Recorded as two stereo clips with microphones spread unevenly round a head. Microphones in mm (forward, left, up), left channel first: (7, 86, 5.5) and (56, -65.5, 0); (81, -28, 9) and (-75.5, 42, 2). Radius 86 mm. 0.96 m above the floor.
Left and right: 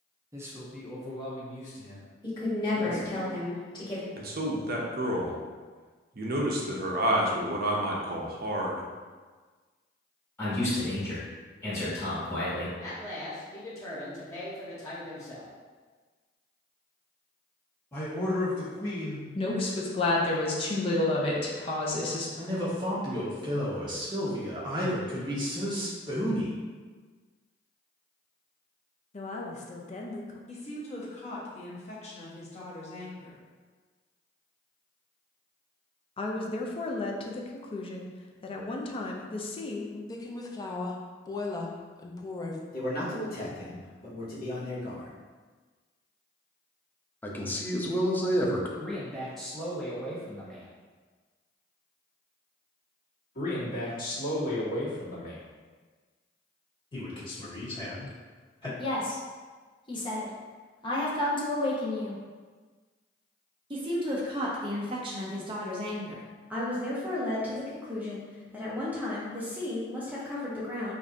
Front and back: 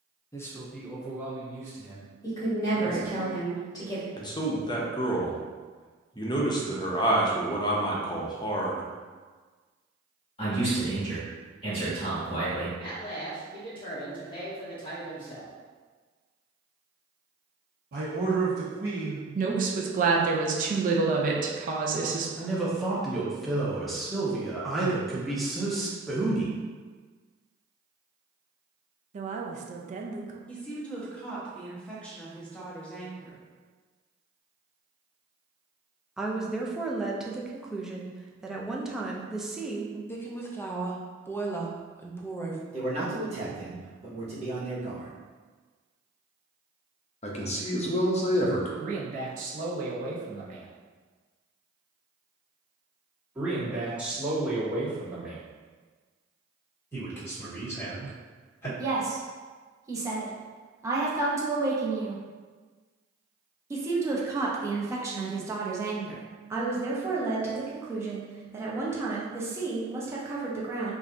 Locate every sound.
0.3 s a man speaking: 75° right, 0.6 m; by 3.2 s 100° left, 1.4 m
2.2 s a woman speaking: 45° left, 2.0 m
4.2 s a man speaking: 90° right, 0.7 m
10.4 s a man speaking: 35° left, 1.9 m
12.8 s a man speaking: 35° left, 0.9 m
17.9 s a man speaking: 175° right, 1.2 m
19.4 s a woman speaking: 160° left, 0.7 m
22.4 s a man speaking: 115° right, 0.9 m
29.1 s a woman speaking: 140° left, 0.5 m
30.5 s a woman speaking: 60° left, 1.2 m
36.2 s a woman speaking: 75° left, 0.5 m
40.1 s a woman speaking: 50° left, 0.5 m
42.7 s a man speaking: 115° left, 1.4 m
47.2 s a man speaking: 30° left, 0.8 m
48.8 s a man speaking: 165° right, 1.0 m
53.4 s a man speaking: 75° left, 1.8 m
56.9 s a man speaking: 50° left, 1.9 m
58.8 s a woman speaking: 115° left, 0.8 m
63.7 s a woman speaking: 130° right, 0.6 m
66.5 s a woman speaking: 140° right, 0.7 m